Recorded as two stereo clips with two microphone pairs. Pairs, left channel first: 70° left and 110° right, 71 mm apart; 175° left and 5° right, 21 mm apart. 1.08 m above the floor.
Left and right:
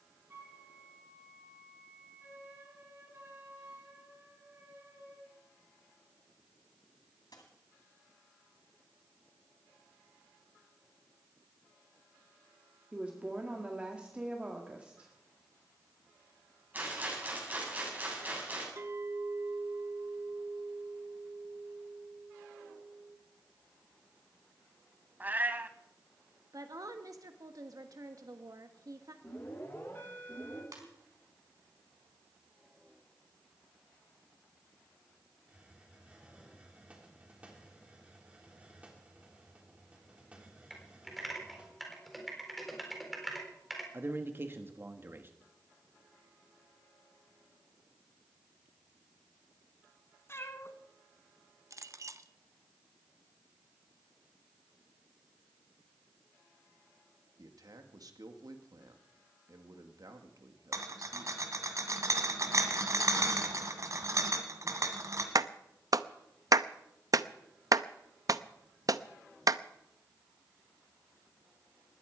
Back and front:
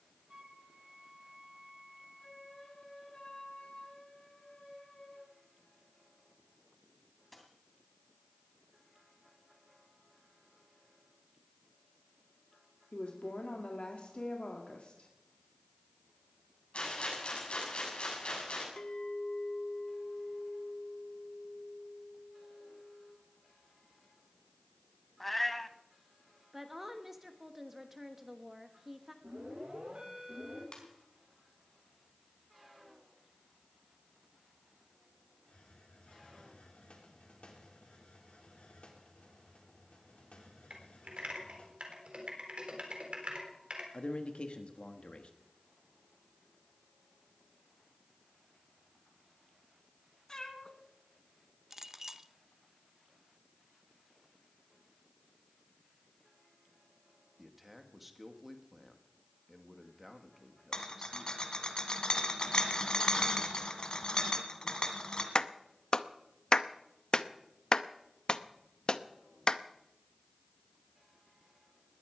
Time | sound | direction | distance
0.3 | a flute | 50° right | 8.5 m
2.2 | a flute | 155° right | 7.5 m
7.3 | a dropped coin | 90° left | 3 m
12.9 | a woman speaking | straight behind | 2.0 m
16.7 | a rattle | 170° right | 7.5 m
18.8 | a clink | 160° right | 1.5 m
25.2 | a cat meowing | 100° right | 1.0 m
26.5 | a woman speaking | 75° right | 1.3 m
29.2 | an alarm | 15° left | 7.5 m
30.7 | a ringtone | 145° right | 4.5 m
35.5 | a hiss | straight behind | 3.5 m
40.7 | typing on a keyboard | 15° right | 4 m
43.9 | a man speaking | 165° right | 1.4 m
50.3 | a cat meowing | 120° left | 1.7 m
51.7 | a clink | 70° right | 0.7 m
57.4 | a man speaking | 85° right | 1.9 m
60.7 | a rattle | 145° right | 1.9 m
65.3 | a clap | 140° right | 0.6 m